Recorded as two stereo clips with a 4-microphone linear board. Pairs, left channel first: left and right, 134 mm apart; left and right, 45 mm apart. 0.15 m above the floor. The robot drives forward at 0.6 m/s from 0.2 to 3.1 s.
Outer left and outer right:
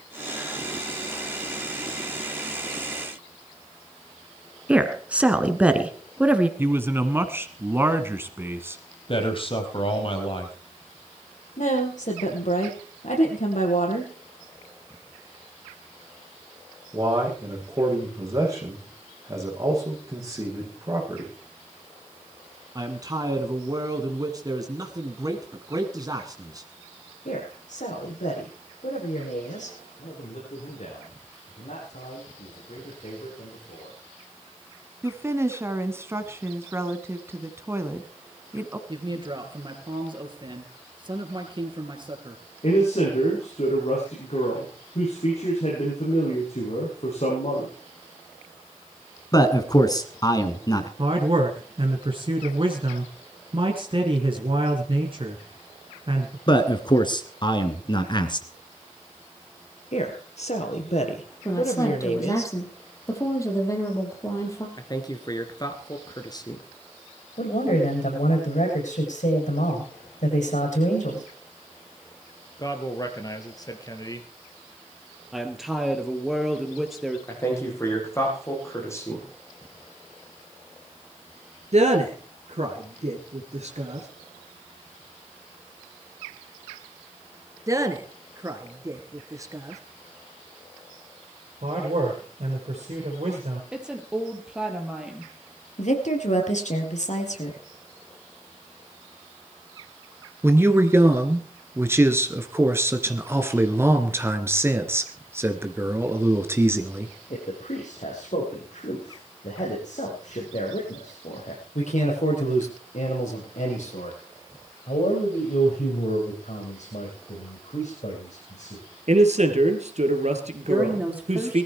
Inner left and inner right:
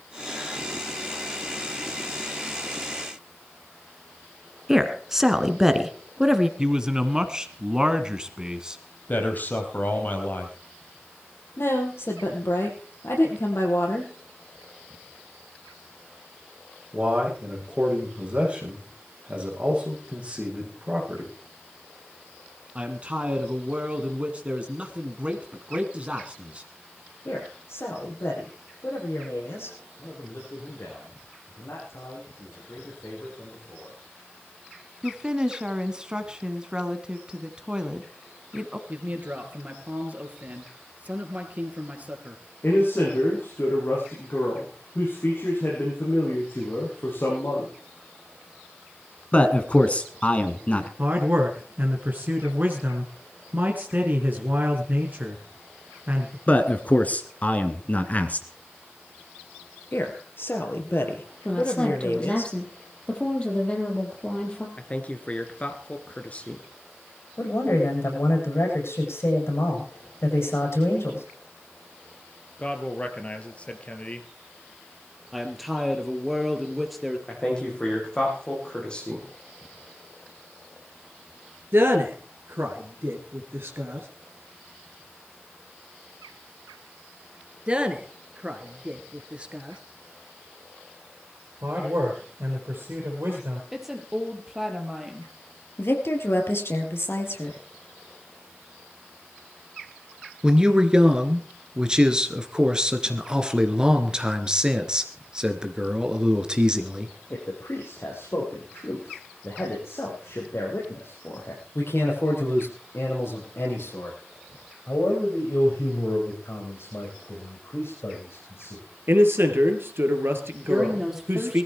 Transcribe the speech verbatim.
Here, Sally, Betty, whatever you... He was in a much larger space that I've suffered all my life. No, said Button Bright. I didn't come by water. Why, in according possession, has it also conceded property? I am tired of a world in which there is nothing great but great disasters. Here, Sally, Betty, whatever your name is. Nothing lifted him down. From that time, he was a greater favorite than before. To finish our instructions relative to the toilet, it... Oh, give me a drop from my palms, O Finn, son of my king from my succor. In its center stood a rustic girl, whose features had been familiar to her for some months. But, of course, I am not. Hard work and the pursuit of wisdom might steady his wild nature, and... But, of course, I am not asked. Here, Sally, Betty. Well, that's like he was absent. The forms of the venerable blind father. I thank you for your thoughtful courtesy. What wonder then that one of the records should say at them all that they saw two angels? God will recognize it, said Kennedy. I am tired of a world in which there is... I thank you for your thoughtful courtesy. Done it, cried Dick with disgust. Done it, cried Dick with disgust. Hard work and the pursuit of wisdom. It's an old plan of mine. Victor drew up his chair beside her. When you were young, which is, of course, such an awfully long time since, said the girl, a little teasingly. If the priest has spoken truth, the head itself should bear witness for him. We can't afford to lose animals of any sort. However the ill humor of the commons might be increased by this conceit. In his center stood a rustic girl whose feet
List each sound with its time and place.
4.7 s a woman speaking: 10° right (ahead or behind), 1.7 m
6.6 s a man speaking: 15° right (ahead or behind), 1.4 m
9.1 s a man speaking: 45° left (ahead or behind), 4 m
11.6 s a woman speaking: 75° left (ahead or behind), 5.5 m
16.9 s a man speaking: 25° right (ahead or behind), 8.5 m
22.8 s a man speaking: 30° right (ahead or behind), 1.8 m
27.2 s a woman speaking: 80° left, 7.5 m
30.0 s a man speaking: 70° left (ahead or behind), 8.5 m
35.0 s a woman speaking: 20° right (ahead or behind), 1.4 m
38.9 s a man speaking: 40° right (ahead or behind), 3.5 m
42.6 s a man speaking: 55° left (ahead or behind), 7.5 m
49.3 s a man speaking: 30° left (ahead or behind), 1.7 m
51.0 s a man speaking: 45° right (ahead or behind), 1.9 m
56.5 s a man speaking: 35° left (ahead or behind), 1.8 m
59.9 s a woman speaking: 60° left (ahead or behind), 3.5 m
61.5 s a woman speaking: 25° left (ahead or behind), 5 m
64.8 s a man speaking: 30° left (ahead or behind), 1.8 m
67.4 s a man speaking: 75° left (ahead or behind), 8 m
72.6 s a man speaking: 30° left (ahead or behind), 2.5 m
75.3 s a man speaking: centre (ahead or behind), 2.5 m
77.3 s a man speaking: 20° left (ahead or behind), 8.5 m
81.7 s a woman speaking: 60° right (ahead or behind), 2.5 m
87.7 s a woman speaking: 25° right (ahead or behind), 2 m
91.6 s a man speaking: 60° right (ahead or behind), 5 m
93.7 s a woman speaking: 5° right (ahead or behind), 4 m
95.8 s a woman speaking: 65° left (ahead or behind), 3.5 m
100.4 s a man speaking: 20° right (ahead or behind), 2.5 m
107.3 s a man speaking: 70° left (ahead or behind), 5.5 m
111.8 s a man speaking: 75° left (ahead or behind), 6.5 m
114.9 s a man speaking: 70° left (ahead or behind), 6 m
119.1 s a man speaking: 60° right (ahead or behind), 3 m
120.6 s a woman speaking: 15° right (ahead or behind), 3 m